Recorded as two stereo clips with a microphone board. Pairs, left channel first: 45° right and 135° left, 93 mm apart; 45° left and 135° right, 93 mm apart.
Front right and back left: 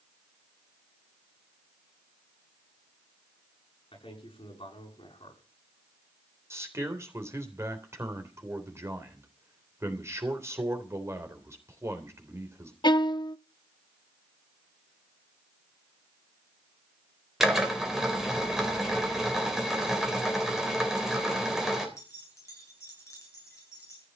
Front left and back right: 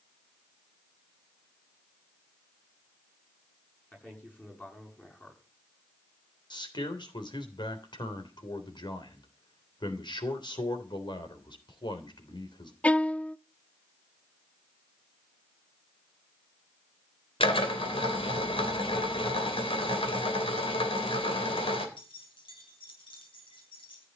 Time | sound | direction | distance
3.9 | a man speaking | 25° right | 8 m
6.5 | a man speaking | 75° left | 3.5 m
12.8 | a violin | 30° right | 0.6 m
17.4 | a drill | 50° left | 3.5 m
22.0 | keys jangling | 15° left | 7 m